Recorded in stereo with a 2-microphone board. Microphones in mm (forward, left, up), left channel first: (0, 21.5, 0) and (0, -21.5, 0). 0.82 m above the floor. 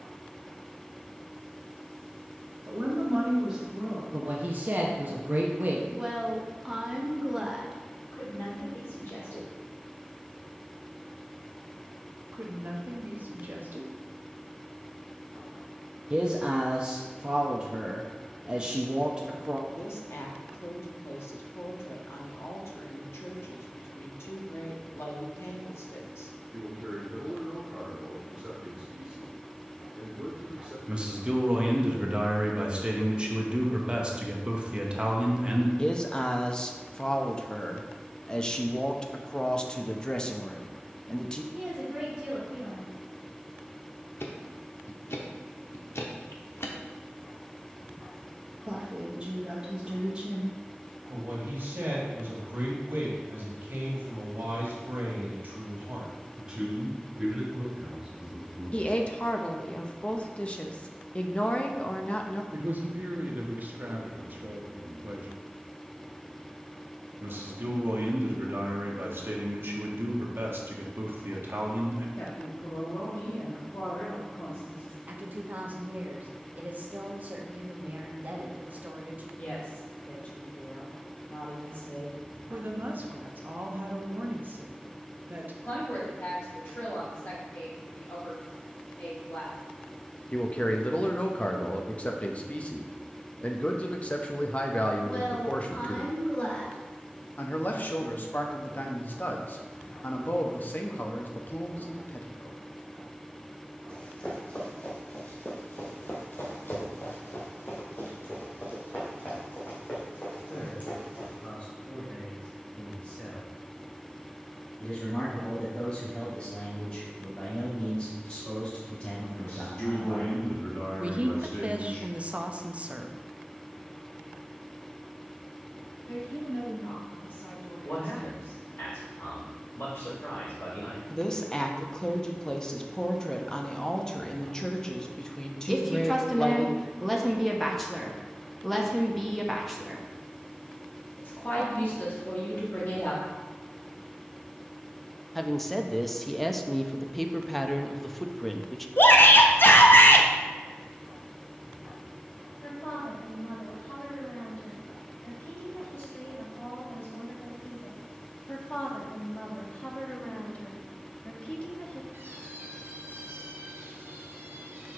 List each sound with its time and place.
2.7 s a woman speaking: 50° right (ahead or behind), 0.9 m; by 4.0 s centre (ahead or behind), 2 m
4.1 s a man speaking: 45° right (ahead or behind), 0.8 m
5.9 s a woman speaking: 15° right (ahead or behind), 1.0 m
8.1 s a woman speaking: 70° left (ahead or behind), 2.5 m
12.3 s a woman speaking: 50° right (ahead or behind), 1.1 m
16.1 s a man speaking: 20° right (ahead or behind), 0.5 m
19.7 s a woman speaking: 70° left (ahead or behind), 1.1 m
26.5 s a man speaking: 15° right (ahead or behind), 2 m
30.9 s a man speaking: 25° right (ahead or behind), 0.9 m
35.8 s a man speaking: 15° left (ahead or behind), 0.6 m
41.5 s a woman speaking: 5° left (ahead or behind), 2.0 m
44.2 s ticking: 75° left (ahead or behind), 0.8 m
48.6 s a woman speaking: 20° right (ahead or behind), 1.1 m
51.1 s a man speaking: 60° right (ahead or behind), 1.7 m
56.4 s a man speaking: 15° right (ahead or behind), 2.5 m
58.7 s a woman speaking: 25° left (ahead or behind), 0.6 m
62.5 s a man speaking: 45° right (ahead or behind), 1.0 m
67.2 s a man speaking: 60° right (ahead or behind), 1.0 m
72.2 s a woman speaking: 70° left (ahead or behind), 1.2 m
75.1 s a woman speaking: 45° right (ahead or behind), 1.0 m
79.4 s a woman speaking: 40° left (ahead or behind), 2.5 m
82.5 s a woman speaking: 50° right (ahead or behind), 0.9 m
85.6 s a woman speaking: 75° left (ahead or behind), 2.5 m
90.3 s a man speaking: 25° left (ahead or behind), 0.6 m
95.0 s a woman speaking: 35° left (ahead or behind), 2 m
97.4 s a man speaking: 45° left (ahead or behind), 0.8 m
103.9 s running footsteps: 30° left (ahead or behind), 2.5 m; by 111.5 s 35° left (ahead or behind), 3.5 m
110.5 s a man speaking: 30° left (ahead or behind), 1.1 m
114.8 s a man speaking: 25° left (ahead or behind), 1.6 m
119.4 s a man speaking: 60° left (ahead or behind), 1.8 m
121.0 s a woman speaking: 35° right (ahead or behind), 0.5 m
126.1 s a woman speaking: 55° left (ahead or behind), 2 m
127.8 s a man speaking: 65° left (ahead or behind), 2.5 m
131.1 s a woman speaking: 15° left (ahead or behind), 0.7 m
135.7 s a woman speaking: 5° left (ahead or behind), 0.7 m
141.2 s a woman speaking: 40° left (ahead or behind), 1.4 m
145.3 s a woman speaking: 5° left (ahead or behind), 0.5 m
149.0 s a shout: 50° left (ahead or behind), 0.6 m
152.6 s a woman speaking: 60° left (ahead or behind), 3 m
158.5 s a woman speaking: 30° left (ahead or behind), 1.1 m
162.1 s a squeak: 65° right (ahead or behind), 1.6 m